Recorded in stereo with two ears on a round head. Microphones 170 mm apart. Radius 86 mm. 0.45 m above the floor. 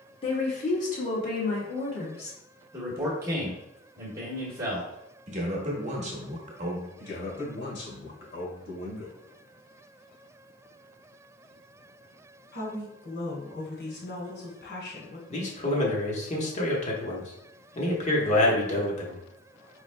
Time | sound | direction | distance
0.2 | a woman speaking | 30° left (ahead or behind) | 1.1 m
2.7 | a man speaking | 15° right (ahead or behind) | 1.7 m
5.3 | a man speaking | 40° right (ahead or behind) | 1.0 m
7.0 | a man speaking | 60° left (ahead or behind) | 2 m
12.5 | a woman speaking | 55° left (ahead or behind) | 1.8 m
15.3 | a man speaking | 35° left (ahead or behind) | 1.1 m